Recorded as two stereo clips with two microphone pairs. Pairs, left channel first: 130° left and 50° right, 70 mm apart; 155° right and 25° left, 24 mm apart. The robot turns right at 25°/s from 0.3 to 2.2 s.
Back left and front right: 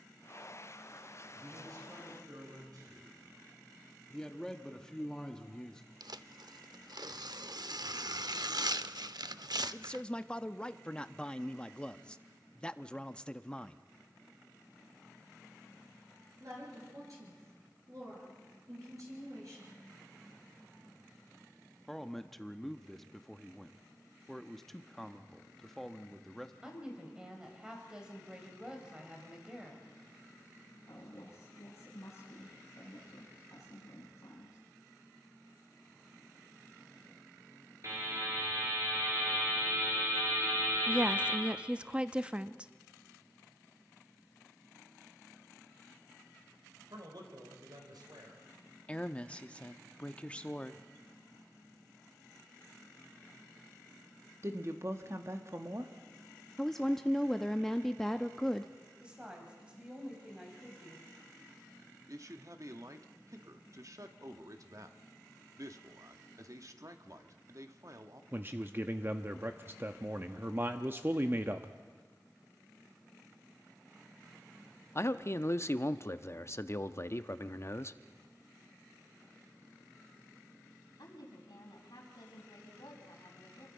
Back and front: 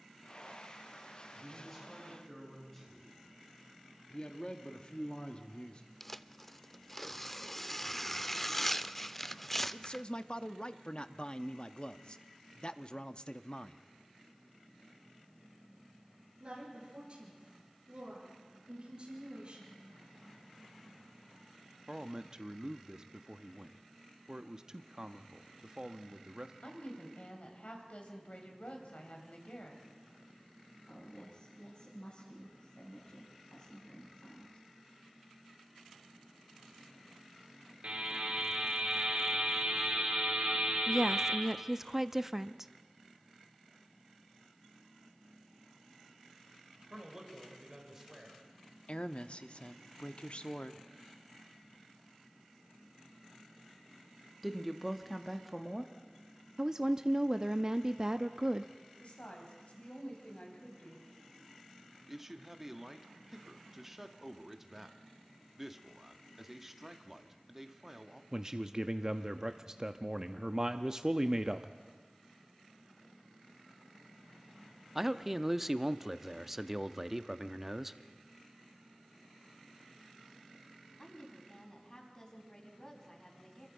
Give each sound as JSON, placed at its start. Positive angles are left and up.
{"t": 1.4, "sound": "a man speaking", "azimuth_deg": -90, "distance_m": 7.0}
{"t": 4.1, "sound": "a man speaking", "azimuth_deg": -160, "distance_m": 1.3}
{"t": 6.0, "sound": "tearing paper", "azimuth_deg": -65, "distance_m": 0.5}
{"t": 9.7, "sound": "a man speaking", "azimuth_deg": -165, "distance_m": 0.7}
{"t": 16.4, "sound": "a woman speaking", "azimuth_deg": -15, "distance_m": 9.5}
{"t": 21.9, "sound": "a man speaking", "azimuth_deg": 50, "distance_m": 0.9}
{"t": 26.6, "sound": "a woman speaking", "azimuth_deg": -130, "distance_m": 3.5}
{"t": 30.9, "sound": "a woman speaking", "azimuth_deg": 165, "distance_m": 6.0}
{"t": 37.8, "sound": "a buzzer", "azimuth_deg": -5, "distance_m": 5.0}
{"t": 40.9, "sound": "a woman speaking", "azimuth_deg": 5, "distance_m": 0.5}
{"t": 46.9, "sound": "a man speaking", "azimuth_deg": -45, "distance_m": 3.5}
{"t": 48.9, "sound": "a woman speaking", "azimuth_deg": -165, "distance_m": 0.9}
{"t": 54.4, "sound": "a woman speaking", "azimuth_deg": -60, "distance_m": 1.3}
{"t": 56.6, "sound": "a woman speaking", "azimuth_deg": 55, "distance_m": 0.6}
{"t": 59.0, "sound": "a woman speaking", "azimuth_deg": -130, "distance_m": 4.0}
{"t": 62.1, "sound": "a man speaking", "azimuth_deg": -45, "distance_m": 1.2}
{"t": 68.3, "sound": "a man speaking", "azimuth_deg": -10, "distance_m": 0.7}
{"t": 75.0, "sound": "a man speaking", "azimuth_deg": 100, "distance_m": 0.7}
{"t": 81.0, "sound": "a woman speaking", "azimuth_deg": 150, "distance_m": 5.0}